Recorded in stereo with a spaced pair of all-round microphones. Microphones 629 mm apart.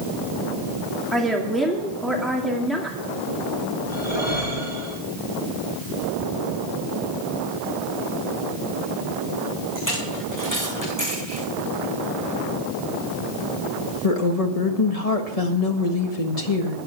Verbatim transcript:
Are there women or are there not? Her overburdened heart found no relief in tears.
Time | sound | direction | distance
1.1 | a woman speaking | centre (ahead or behind) | 2.5 m
3.9 | a whoosh | 60° left (ahead or behind) | 3 m
9.8 | a dropped coin | 30° left (ahead or behind) | 7 m
14.0 | a woman speaking | 60° left (ahead or behind) | 1.8 m